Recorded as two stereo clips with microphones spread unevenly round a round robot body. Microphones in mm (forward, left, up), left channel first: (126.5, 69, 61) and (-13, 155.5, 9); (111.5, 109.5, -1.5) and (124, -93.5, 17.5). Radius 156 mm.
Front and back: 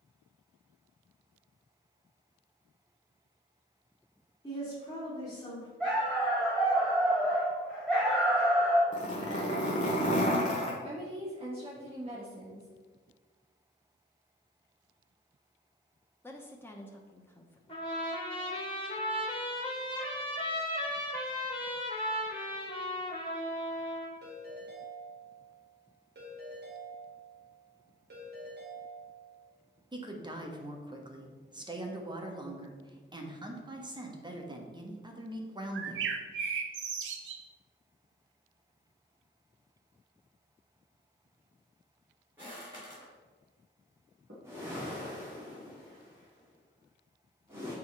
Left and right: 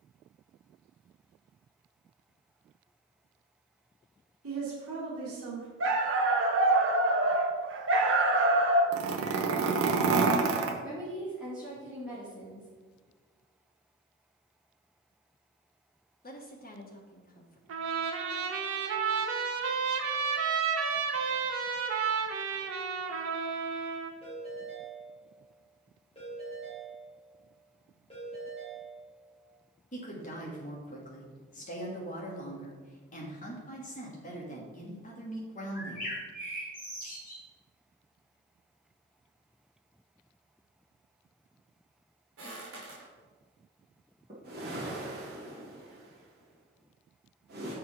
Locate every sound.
4.4 s a woman speaking: 115° right, 1.9 m
5.8 s a dog barking: 110° right, 0.7 m
8.9 s a zipper: 95° right, 0.8 m
10.8 s a woman speaking: 175° right, 1.9 m
16.2 s a woman speaking: 55° left, 1.1 m
17.7 s a trumpet: 100° right, 0.7 m
24.2 s a ringtone: 165° left, 2 m
29.9 s a woman speaking: 125° left, 1.3 m
35.7 s a bird: 160° left, 0.5 m
42.4 s footsteps: 125° right, 2.5 m; by 44.3 s 150° right, 2.5 m
44.4 s a whoosh: 140° right, 1.3 m